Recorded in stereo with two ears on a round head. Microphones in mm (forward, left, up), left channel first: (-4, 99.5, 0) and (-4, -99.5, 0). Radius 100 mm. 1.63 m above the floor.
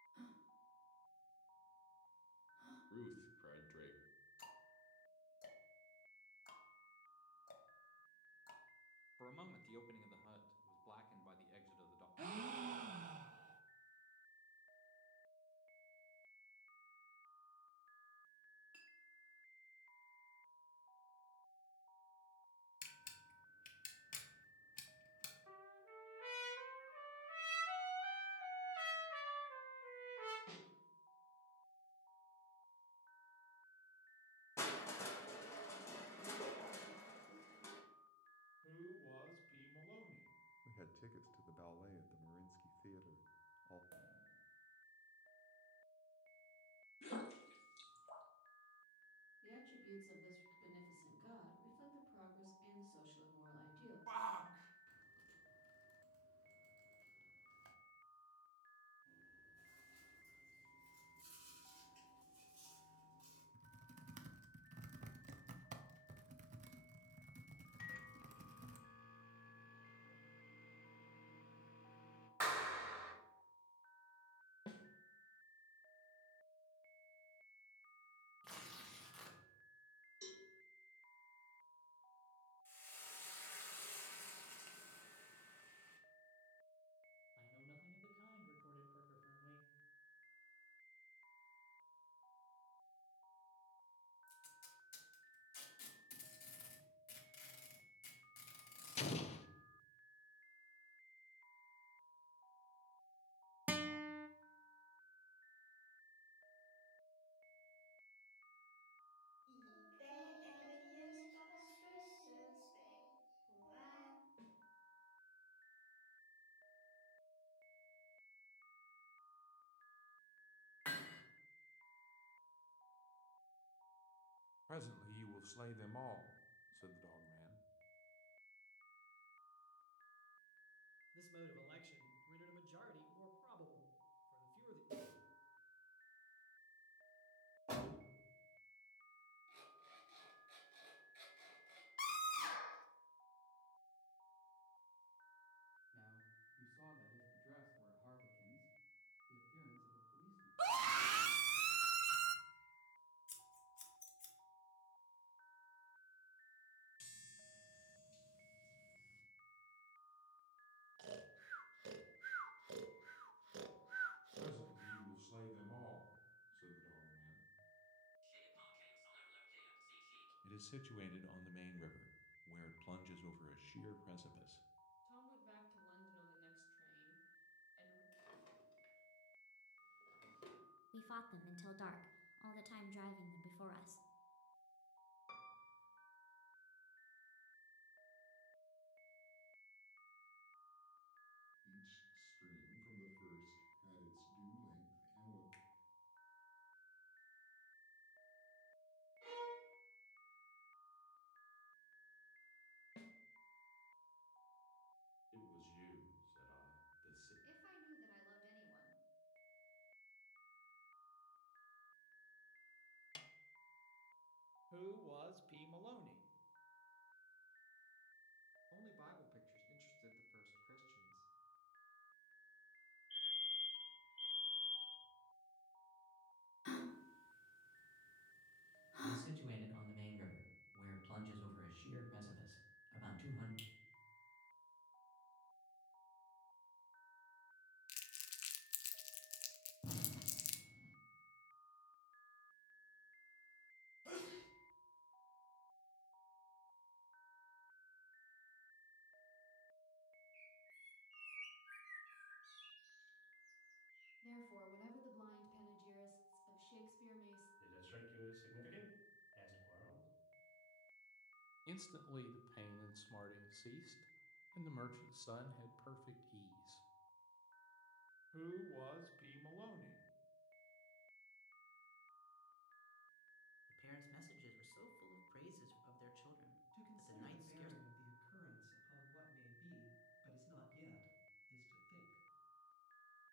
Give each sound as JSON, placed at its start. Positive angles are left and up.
{"t": 0.1, "sound": "a gasp", "side_deg": -20, "distance_m": 4.5}
{"t": 2.9, "sound": "a man speaking", "side_deg": 50, "distance_m": 1.1}
{"t": 4.4, "sound": "ticking", "side_deg": 40, "distance_m": 1.6}
{"t": 9.2, "sound": "a man speaking", "side_deg": 5, "distance_m": 1.0}
{"t": 12.2, "sound": "a gasp", "side_deg": -35, "distance_m": 0.7}
{"t": 18.7, "sound": "a clink", "side_deg": -10, "distance_m": 2.0}
{"t": 22.8, "sound": "a camera shutter", "side_deg": 40, "distance_m": 1.3}
{"t": 25.5, "sound": "a trumpet", "side_deg": -10, "distance_m": 3.5}
{"t": 30.5, "sound": "a snare drum", "side_deg": -45, "distance_m": 2.5}
{"t": 34.6, "sound": "crushing", "side_deg": 15, "distance_m": 1.1}
{"t": 38.6, "sound": "a man speaking", "side_deg": 35, "distance_m": 2.5}
{"t": 40.6, "sound": "a man speaking", "side_deg": 10, "distance_m": 0.6}
{"t": 43.9, "sound": "a pop", "side_deg": -70, "distance_m": 0.7}
{"t": 47.0, "sound": "a splash", "side_deg": 30, "distance_m": 2.0}
{"t": 49.4, "sound": "a woman speaking", "side_deg": -35, "distance_m": 5.0}
{"t": 54.1, "sound": "a shout", "side_deg": -70, "distance_m": 0.9}
{"t": 59.0, "sound": "chewing", "side_deg": -35, "distance_m": 5.0}
{"t": 63.5, "sound": "typing on a keyboard", "side_deg": -35, "distance_m": 0.6}
{"t": 67.8, "sound": "a microwave", "side_deg": 40, "distance_m": 0.8}
{"t": 72.4, "sound": "a clap", "side_deg": -15, "distance_m": 4.0}
{"t": 74.7, "sound": "a snare drum", "side_deg": 20, "distance_m": 1.0}
{"t": 78.4, "sound": "tearing paper", "side_deg": 0, "distance_m": 1.4}
{"t": 80.2, "sound": "a cowbell", "side_deg": -15, "distance_m": 2.5}
{"t": 82.7, "sound": "frying", "side_deg": 10, "distance_m": 1.2}
{"t": 87.4, "sound": "a man speaking", "side_deg": 30, "distance_m": 1.5}
{"t": 94.3, "sound": "tape being pulled", "side_deg": 45, "distance_m": 2.0}
{"t": 99.0, "sound": "an explosion", "side_deg": 30, "distance_m": 0.6}
{"t": 103.7, "sound": "a guitar", "side_deg": -10, "distance_m": 0.5}
{"t": 109.5, "sound": "singing", "side_deg": -30, "distance_m": 4.0}
{"t": 114.4, "sound": "a snare drum", "side_deg": -10, "distance_m": 3.5}
{"t": 120.8, "sound": "hammering", "side_deg": 10, "distance_m": 1.6}
{"t": 124.7, "sound": "a man speaking", "side_deg": 15, "distance_m": 0.5}
{"t": 131.1, "sound": "a man speaking", "side_deg": -65, "distance_m": 1.2}
{"t": 134.9, "sound": "a whoosh", "side_deg": -40, "distance_m": 1.0}
{"t": 137.7, "sound": "a door slam", "side_deg": -35, "distance_m": 4.5}
{"t": 139.5, "sound": "an alarm clock", "side_deg": -45, "distance_m": 4.0}
{"t": 142.0, "sound": "a scream", "side_deg": 40, "distance_m": 1.2}
{"t": 145.9, "sound": "a man speaking", "side_deg": -20, "distance_m": 4.5}
{"t": 150.6, "sound": "a scream", "side_deg": -80, "distance_m": 1.0}
{"t": 153.3, "sound": "scissors", "side_deg": 35, "distance_m": 1.7}
{"t": 157.0, "sound": "a chime", "side_deg": 40, "distance_m": 1.5}
{"t": 161.0, "sound": "snoring", "side_deg": -55, "distance_m": 0.6}
{"t": 164.4, "sound": "a man speaking", "side_deg": -30, "distance_m": 4.5}
{"t": 168.2, "sound": "whispering", "side_deg": -40, "distance_m": 3.5}
{"t": 170.4, "sound": "a man speaking", "side_deg": 30, "distance_m": 0.6}
{"t": 175.1, "sound": "a woman speaking", "side_deg": -45, "distance_m": 3.0}
{"t": 178.1, "sound": "a drawer", "side_deg": 25, "distance_m": 1.9}
{"t": 180.9, "sound": "a woman speaking", "side_deg": 55, "distance_m": 0.9}
{"t": 185.3, "sound": "a piano", "side_deg": 15, "distance_m": 1.0}
{"t": 191.6, "sound": "a man speaking", "side_deg": -20, "distance_m": 4.0}
{"t": 195.5, "sound": "a finger snap", "side_deg": 65, "distance_m": 1.3}
{"t": 199.2, "sound": "a violin", "side_deg": -30, "distance_m": 5.0}
{"t": 203.0, "sound": "a snare drum", "side_deg": 50, "distance_m": 0.9}
{"t": 205.3, "sound": "a man speaking", "side_deg": 45, "distance_m": 2.5}
{"t": 207.4, "sound": "a woman speaking", "side_deg": -40, "distance_m": 1.9}
{"t": 213.2, "sound": "a snare drum", "side_deg": 20, "distance_m": 0.6}
{"t": 214.7, "sound": "a man speaking", "side_deg": -30, "distance_m": 0.8}
{"t": 218.7, "sound": "a man speaking", "side_deg": -60, "distance_m": 0.9}
{"t": 223.1, "sound": "a fire alarm", "side_deg": -10, "distance_m": 4.5}
{"t": 226.7, "sound": "a gasp", "side_deg": 60, "distance_m": 1.3}
{"t": 229.0, "sound": "a man speaking", "side_deg": -30, "distance_m": 3.0}
{"t": 233.6, "sound": "a finger snap", "side_deg": 30, "distance_m": 2.0}
{"t": 237.9, "sound": "crumpling", "side_deg": 70, "distance_m": 0.7}
{"t": 239.8, "sound": "an explosion", "side_deg": 20, "distance_m": 0.6}
{"t": 244.1, "sound": "a sneeze", "side_deg": 10, "distance_m": 2.5}
{"t": 250.3, "sound": "a bird", "side_deg": -35, "distance_m": 1.9}
{"t": 254.2, "sound": "a woman speaking", "side_deg": 30, "distance_m": 2.5}
{"t": 257.6, "sound": "a man speaking", "side_deg": -35, "distance_m": 4.5}
{"t": 261.7, "sound": "a man speaking", "side_deg": 20, "distance_m": 0.7}
{"t": 268.3, "sound": "a man speaking", "side_deg": -10, "distance_m": 1.2}
{"t": 273.7, "sound": "a man speaking", "side_deg": 65, "distance_m": 1.3}
{"t": 276.7, "sound": "a man speaking", "side_deg": 55, "distance_m": 3.0}